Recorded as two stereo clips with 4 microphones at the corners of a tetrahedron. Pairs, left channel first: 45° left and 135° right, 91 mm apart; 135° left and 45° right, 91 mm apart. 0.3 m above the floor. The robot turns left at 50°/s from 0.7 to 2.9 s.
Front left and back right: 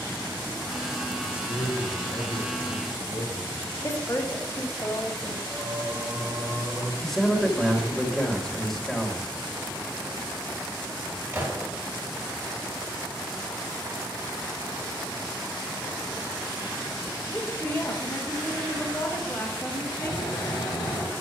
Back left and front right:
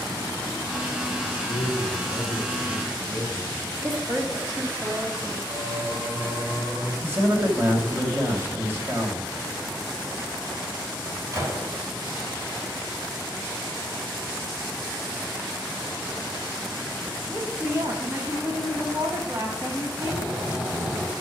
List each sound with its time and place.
1.2 s a man speaking: 105° left, 3.5 m; by 3.7 s 25° left, 3.5 m
3.8 s a woman speaking: 5° left, 1.8 m
5.5 s singing: 90° right, 2.5 m
7.0 s a man speaking: 40° right, 1.5 m
11.3 s a gunshot: 85° right, 3 m
17.3 s a woman speaking: 5° right, 1.7 m
20.0 s snoring: 20° left, 4 m